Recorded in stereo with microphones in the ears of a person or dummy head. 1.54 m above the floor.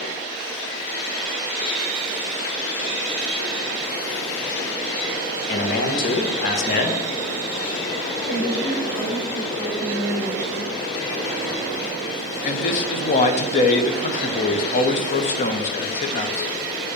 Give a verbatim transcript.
And magnitude as well. And this is why today the country boys always throw stones at a kidnapper.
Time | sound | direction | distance
5.5 | a man speaking | 50° left (ahead or behind) | 1.1 m
8.3 | a woman speaking | 15° right (ahead or behind) | 3 m
12.4 | a man speaking | 45° left (ahead or behind) | 0.6 m